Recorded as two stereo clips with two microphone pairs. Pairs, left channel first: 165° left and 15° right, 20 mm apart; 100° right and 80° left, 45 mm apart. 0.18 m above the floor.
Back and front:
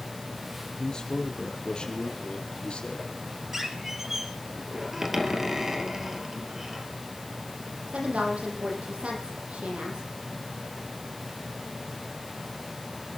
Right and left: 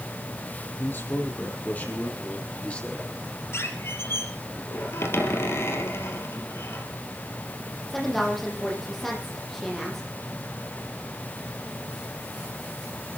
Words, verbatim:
Whose photograph was she working with, he said. seven dollars and forty-two cents, she announced.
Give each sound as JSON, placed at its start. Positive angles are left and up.
{"t": 0.8, "sound": "a man speaking", "azimuth_deg": -140, "distance_m": 4.5}
{"t": 3.5, "sound": "a squeak", "azimuth_deg": -85, "distance_m": 3.5}
{"t": 7.9, "sound": "a woman speaking", "azimuth_deg": -15, "distance_m": 7.0}